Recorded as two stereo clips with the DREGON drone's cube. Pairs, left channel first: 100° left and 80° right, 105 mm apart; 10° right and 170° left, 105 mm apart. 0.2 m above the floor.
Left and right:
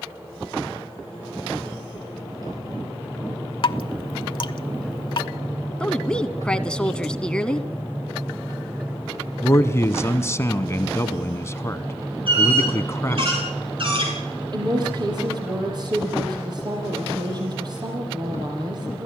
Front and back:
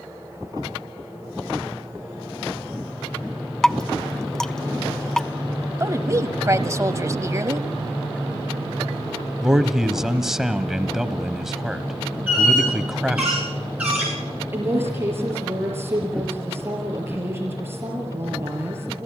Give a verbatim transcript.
"Oh, oui," cried the soldiers eagerly. "Lord, he is unsound and double in his heart, politically crafty." In most cases, words soon break the spell of occasions were subtle alibis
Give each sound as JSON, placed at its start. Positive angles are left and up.
{"t": 3.6, "sound": "dripping", "azimuth_deg": 75, "distance_m": 0.5}
{"t": 5.8, "sound": "a woman speaking", "azimuth_deg": 175, "distance_m": 1.0}
{"t": 9.4, "sound": "a man speaking", "azimuth_deg": 90, "distance_m": 1.3}
{"t": 12.3, "sound": "a squeak", "azimuth_deg": -115, "distance_m": 8.0}
{"t": 14.5, "sound": "a woman speaking", "azimuth_deg": -125, "distance_m": 5.0}